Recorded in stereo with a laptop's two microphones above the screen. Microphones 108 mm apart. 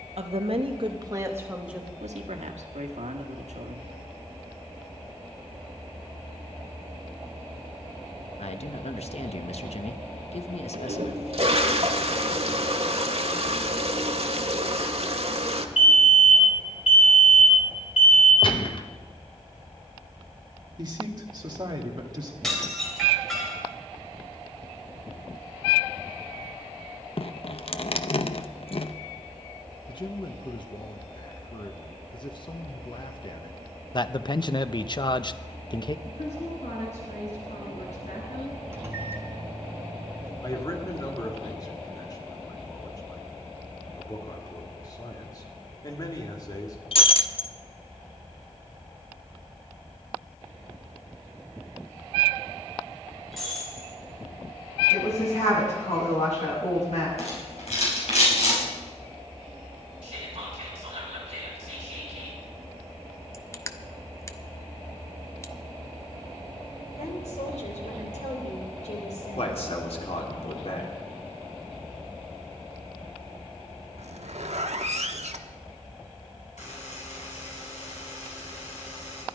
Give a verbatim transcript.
Of the many good plants from Japan. Was he perhaps very fond of little children? I do not understand you, Mister Jimmy. Give me a specimen. He seeked society but disappointed. The gentleman put his wallet backward, as if someone had laughed at it. That the pensioner be charged in case. Principal products raised from were tobacco. I have written a number of things in connection with my college life. A book on political science, and many essays. It was his habit to call Elisha Old Mac. Enemy soldiers might have killed you, Jimmy said. Once I was caught and put back.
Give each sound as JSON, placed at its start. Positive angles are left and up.
{"t": 0.2, "sound": "a woman speaking", "side_deg": -65, "distance_m": 1.4}
{"t": 2.0, "sound": "a man speaking", "side_deg": -80, "distance_m": 1.6}
{"t": 8.4, "sound": "a man speaking", "side_deg": 65, "distance_m": 1.1}
{"t": 10.7, "sound": "a toilet flushing", "side_deg": -60, "distance_m": 1.2}
{"t": 15.8, "sound": "a fire alarm", "side_deg": 70, "distance_m": 4.0}
{"t": 18.4, "sound": "a gunshot", "side_deg": 45, "distance_m": 1.3}
{"t": 20.8, "sound": "a man speaking", "side_deg": -35, "distance_m": 1.6}
{"t": 22.4, "sound": "dishes clattering", "side_deg": 5, "distance_m": 3.0}
{"t": 27.2, "sound": "dripping", "side_deg": 55, "distance_m": 0.6}
{"t": 29.9, "sound": "a man speaking", "side_deg": 45, "distance_m": 1.2}
{"t": 33.9, "sound": "a man speaking", "side_deg": 40, "distance_m": 0.5}
{"t": 36.0, "sound": "a woman speaking", "side_deg": 80, "distance_m": 10.0}
{"t": 38.7, "sound": "a microwave", "side_deg": -20, "distance_m": 1.4}
{"t": 40.4, "sound": "a man speaking", "side_deg": 35, "distance_m": 1.9}
{"t": 46.9, "sound": "breaking glass", "side_deg": 55, "distance_m": 0.9}
{"t": 53.3, "sound": "breaking glass", "side_deg": 0, "distance_m": 5.0}
{"t": 54.9, "sound": "a woman speaking", "side_deg": 75, "distance_m": 8.5}
{"t": 57.2, "sound": "a rattle", "side_deg": 70, "distance_m": 5.5}
{"t": 60.0, "sound": "whispering", "side_deg": -50, "distance_m": 3.5}
{"t": 63.3, "sound": "crushing", "side_deg": 25, "distance_m": 0.6}
{"t": 67.0, "sound": "a woman speaking", "side_deg": 85, "distance_m": 3.5}
{"t": 69.4, "sound": "a man speaking", "side_deg": 60, "distance_m": 3.0}
{"t": 74.0, "sound": "a zipper", "side_deg": -75, "distance_m": 1.0}
{"t": 76.6, "sound": "a buzzer", "side_deg": 85, "distance_m": 5.0}